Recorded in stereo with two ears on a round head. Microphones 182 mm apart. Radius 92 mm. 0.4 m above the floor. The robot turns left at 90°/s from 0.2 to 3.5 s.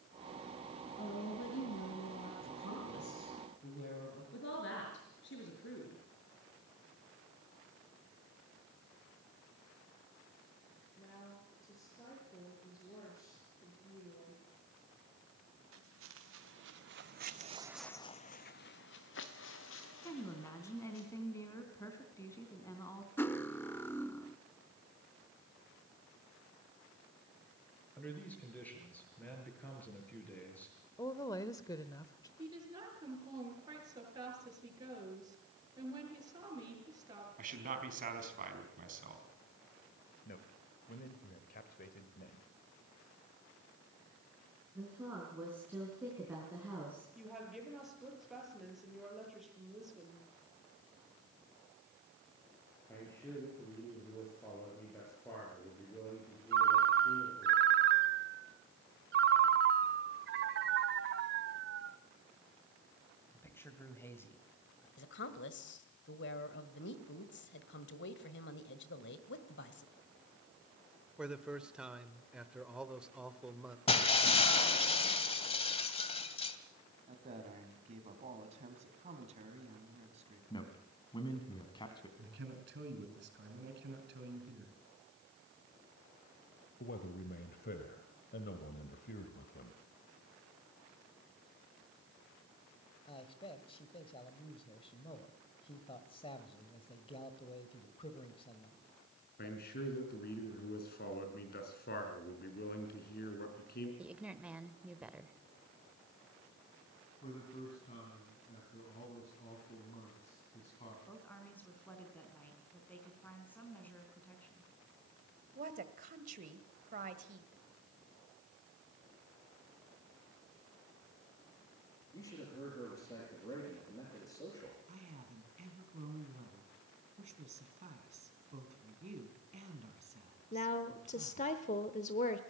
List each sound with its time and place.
1.0 s a woman speaking: 155° left, 3.5 m; by 2.3 s 35° left, 3.5 m
2.4 s a woman speaking: 140° left, 9 m; by 4.2 s 40° left, 9 m
4.3 s a woman speaking: 60° left (ahead or behind), 5.5 m
11.0 s a woman speaking: 15° left (ahead or behind), 6.5 m
15.7 s footsteps: 80° right, 3.5 m; by 21.0 s 75° left (ahead or behind), 5.5 m
20.0 s a woman speaking: 15° left (ahead or behind), 3 m
23.2 s cutlery clinking: 10° left (ahead or behind), 0.6 m
28.0 s a man speaking: 10° left (ahead or behind), 7.5 m
31.0 s a woman speaking: 20° left (ahead or behind), 1.1 m
32.4 s a woman speaking: 20° right (ahead or behind), 7 m
37.4 s a man speaking: 45° right (ahead or behind), 4.5 m
40.2 s a man speaking: 45° left (ahead or behind), 2 m
44.8 s a woman speaking: 10° right (ahead or behind), 4 m
47.1 s a woman speaking: centre (ahead or behind), 8 m
52.9 s a man speaking: 10° left (ahead or behind), 8 m
56.5 s a ringtone: 50° right (ahead or behind), 0.6 m
63.3 s a man speaking: 10° left (ahead or behind), 2.5 m
65.0 s a woman speaking: 60° left (ahead or behind), 1.7 m
71.2 s a man speaking: 5° right (ahead or behind), 1.4 m
73.9 s breaking glass: 30° left (ahead or behind), 1.5 m
77.1 s a man speaking: 35° right (ahead or behind), 3.5 m
80.5 s a man speaking: 25° left (ahead or behind), 3 m
82.2 s a man speaking: 55° right (ahead or behind), 5.5 m
86.8 s a man speaking: 50° left (ahead or behind), 1.7 m
93.1 s a man speaking: 25° left (ahead or behind), 2.0 m
99.4 s a man speaking: 50° left (ahead or behind), 4.5 m
104.0 s a woman speaking: 5° right (ahead or behind), 1.1 m
107.2 s a man speaking: 30° left (ahead or behind), 4 m
111.1 s a woman speaking: 10° left (ahead or behind), 4.5 m
115.5 s a woman speaking: 40° right (ahead or behind), 1.6 m
122.1 s a man speaking: 20° left (ahead or behind), 8 m
124.9 s a woman speaking: 35° right (ahead or behind), 3.5 m
130.5 s a woman speaking: 35° left (ahead or behind), 1.0 m